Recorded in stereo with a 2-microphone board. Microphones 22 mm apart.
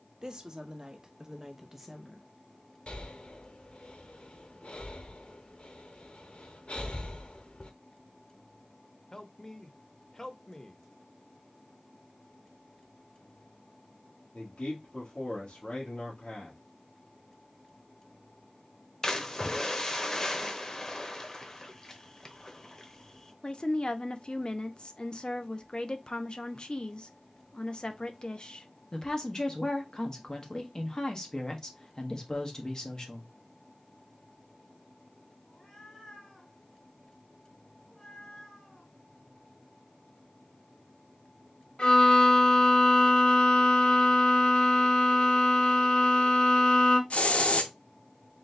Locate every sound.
0.2 s a woman speaking: 35° right (ahead or behind), 1.1 m; by 2.3 s centre (ahead or behind), 1.0 m
2.9 s breathing: 60° left (ahead or behind), 0.9 m
9.1 s a man speaking: 20° left (ahead or behind), 0.7 m
14.3 s a man speaking: 50° left (ahead or behind), 1.6 m
19.0 s a splash: 25° left (ahead or behind), 0.8 m
23.4 s a woman speaking: 40° left (ahead or behind), 0.7 m
28.9 s a woman speaking: 30° left (ahead or behind), 1.1 m
35.5 s a cat meowing: 25° left (ahead or behind), 3 m
41.8 s a violin: 45° left (ahead or behind), 0.8 m
47.1 s a hiss: 75° left (ahead or behind), 0.7 m